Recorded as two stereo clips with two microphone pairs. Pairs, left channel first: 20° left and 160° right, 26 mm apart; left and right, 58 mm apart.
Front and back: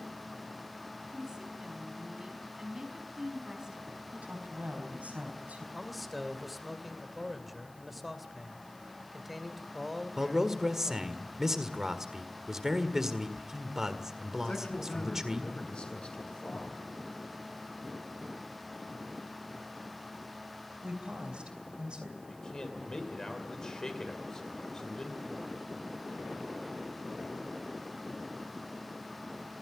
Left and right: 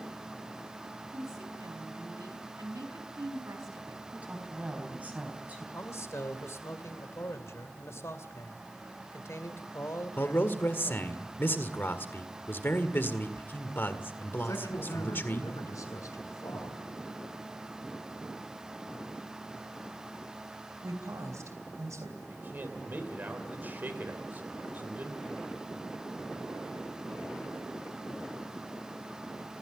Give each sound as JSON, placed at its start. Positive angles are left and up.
{"t": 1.1, "sound": "a woman speaking", "azimuth_deg": -95, "distance_m": 4.5}
{"t": 4.1, "sound": "a woman speaking", "azimuth_deg": -155, "distance_m": 4.5}
{"t": 5.7, "sound": "a man speaking", "azimuth_deg": 115, "distance_m": 2.0}
{"t": 10.2, "sound": "a man speaking", "azimuth_deg": 130, "distance_m": 1.8}
{"t": 14.4, "sound": "a man speaking", "azimuth_deg": 70, "distance_m": 7.0}
{"t": 20.8, "sound": "a woman speaking", "azimuth_deg": -110, "distance_m": 2.5}
{"t": 22.3, "sound": "a man speaking", "azimuth_deg": -40, "distance_m": 3.0}